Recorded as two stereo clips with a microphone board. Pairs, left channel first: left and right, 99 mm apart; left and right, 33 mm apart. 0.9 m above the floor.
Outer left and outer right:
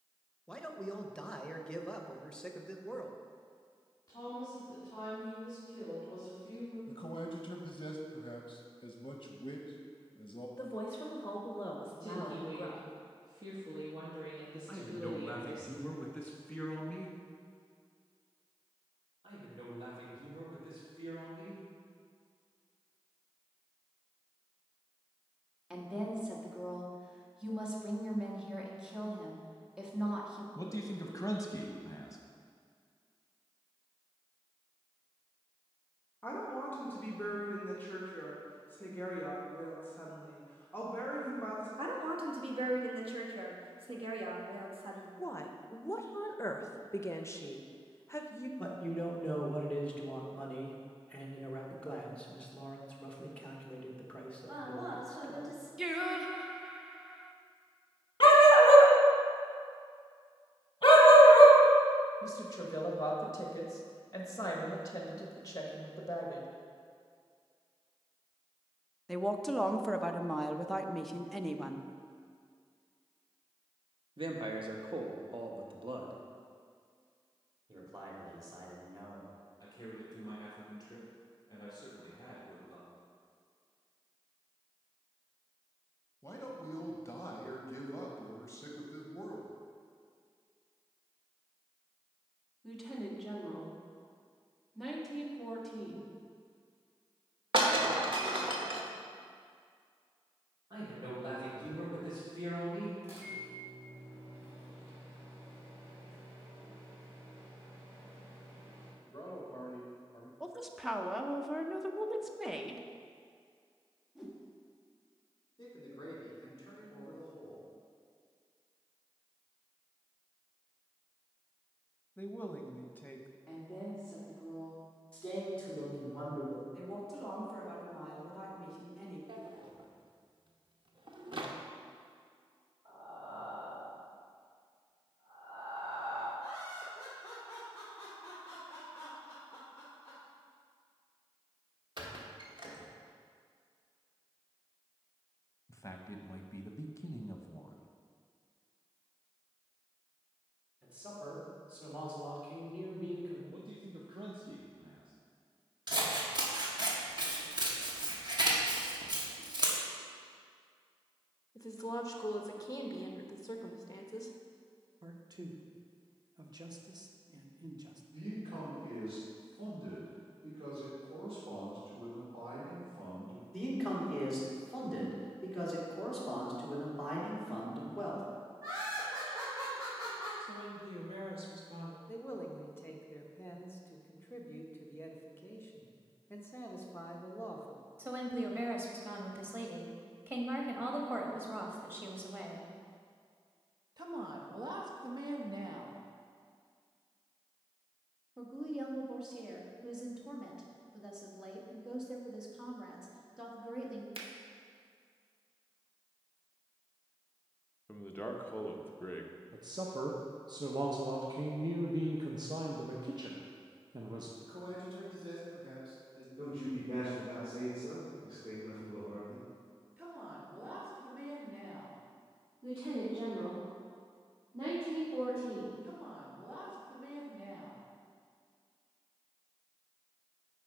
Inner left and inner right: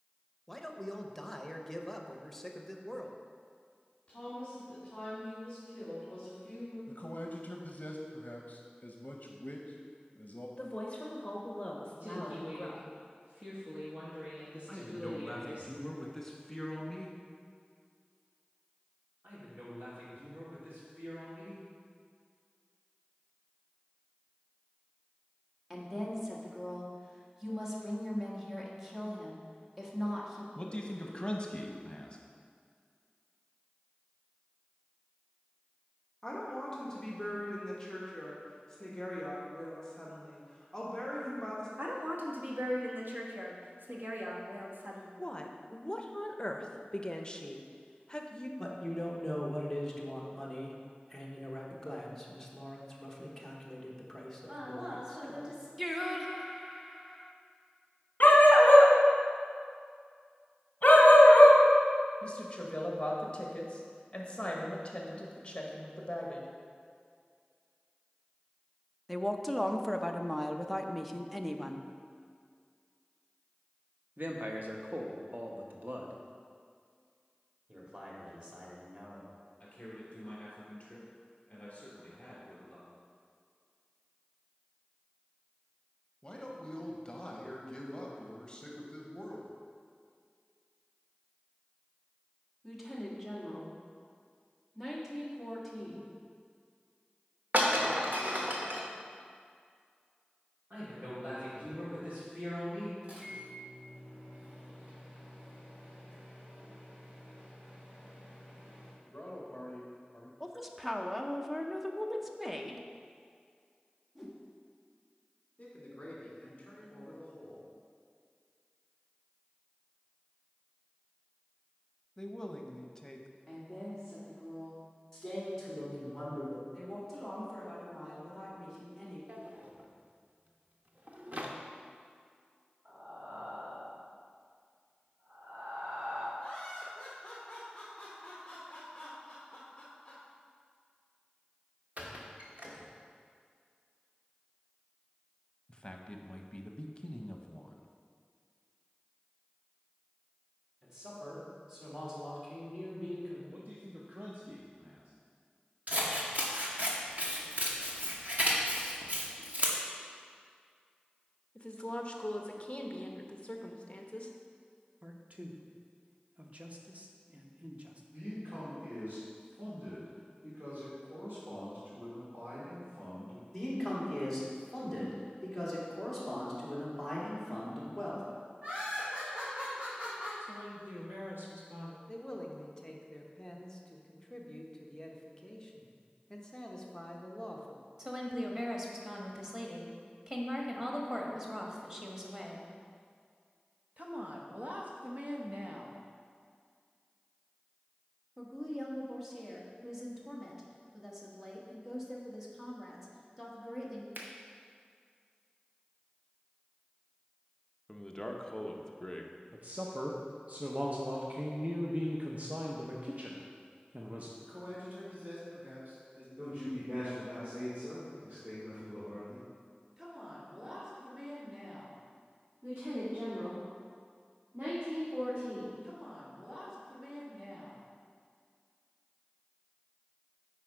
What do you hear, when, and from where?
0.5 s a man speaking: 10° left (ahead or behind), 0.7 m
4.1 s a woman speaking: 35° left (ahead or behind), 2 m
6.9 s a man speaking: 50° left (ahead or behind), 0.7 m
10.6 s a woman speaking: 25° left (ahead or behind), 0.9 m
12.0 s a woman speaking: 40° right (ahead or behind), 1.4 m
14.7 s a man speaking: 5° left (ahead or behind), 1.1 m
19.2 s a man speaking: 70° right (ahead or behind), 2.5 m
25.7 s a woman speaking: 10° right (ahead or behind), 1.3 m
30.6 s a man speaking: 35° left (ahead or behind), 0.8 m
36.2 s a woman speaking: 20° left (ahead or behind), 1.1 m
41.8 s a woman speaking: 65° right (ahead or behind), 1.2 m
45.2 s a woman speaking: 30° left (ahead or behind), 0.6 m
48.6 s a man speaking: 10° left (ahead or behind), 1.1 m
54.5 s a woman speaking: 35° right (ahead or behind), 2.5 m
55.8 s singing: 5° right (ahead or behind), 0.6 m
58.2 s a dog barking: 55° left (ahead or behind), 1.0 m
62.2 s a woman speaking: 35° left (ahead or behind), 1.2 m
69.1 s a woman speaking: centre (ahead or behind), 0.5 m
74.2 s a man speaking: 55° right (ahead or behind), 0.9 m
77.7 s a man speaking: 40° right (ahead or behind), 1.9 m
79.6 s a man speaking: 40° left (ahead or behind), 3 m
86.2 s a man speaking: 30° left (ahead or behind), 1.0 m
92.6 s a woman speaking: centre (ahead or behind), 1.5 m
97.5 s breaking glass: 60° right (ahead or behind), 1.0 m
100.7 s a man speaking: 45° right (ahead or behind), 2.5 m
103.0 s a microwave: 30° right (ahead or behind), 3 m
109.0 s a man speaking: 30° left (ahead or behind), 1.6 m
110.4 s a woman speaking: centre (ahead or behind), 0.6 m
114.2 s a whoosh: 5° right (ahead or behind), 1.1 m
115.6 s a man speaking: 40° left (ahead or behind), 2.5 m
122.2 s a man speaking: 20° left (ahead or behind), 0.7 m
123.5 s a woman speaking: 10° left (ahead or behind), 1.4 m
125.1 s a man speaking: 15° left (ahead or behind), 2.5 m
126.7 s a woman speaking: centre (ahead or behind), 2.5 m
129.3 s a drawer: 55° right (ahead or behind), 0.7 m
132.8 s breathing: 65° right (ahead or behind), 1.7 m
136.4 s laughter: 20° left (ahead or behind), 1.2 m
142.0 s a squeak: 50° right (ahead or behind), 1.2 m
145.7 s a man speaking: 30° left (ahead or behind), 0.7 m
150.8 s a man speaking: 15° right (ahead or behind), 2.5 m
153.5 s a man speaking: 55° right (ahead or behind), 0.7 m
155.9 s scissors: 45° right (ahead or behind), 1.0 m
161.6 s a woman speaking: 35° left (ahead or behind), 0.8 m
165.0 s a man speaking: 45° right (ahead or behind), 0.8 m
168.1 s a man speaking: 75° right (ahead or behind), 3 m
173.5 s a man speaking: centre (ahead or behind), 2.5 m
178.6 s laughter: 35° right (ahead or behind), 1.3 m
180.4 s a woman speaking: 70° right (ahead or behind), 1.6 m
182.1 s a man speaking: 25° left (ahead or behind), 0.9 m
188.0 s a woman speaking: 20° right (ahead or behind), 1.2 m
194.0 s a woman speaking: 45° right (ahead or behind), 1.0 m
198.4 s a woman speaking: 5° right (ahead or behind), 1.4 m
204.2 s a finger snap: 65° right (ahead or behind), 0.9 m
207.9 s a man speaking: 20° left (ahead or behind), 0.7 m
209.5 s a man speaking: 45° right (ahead or behind), 0.6 m
214.4 s a man speaking: 65° right (ahead or behind), 2 m
216.4 s a man speaking: 60° right (ahead or behind), 2.5 m
220.0 s a woman speaking: 25° right (ahead or behind), 2.5 m
222.6 s a woman speaking: 60° right (ahead or behind), 2 m
225.8 s a woman speaking: 15° right (ahead or behind), 2 m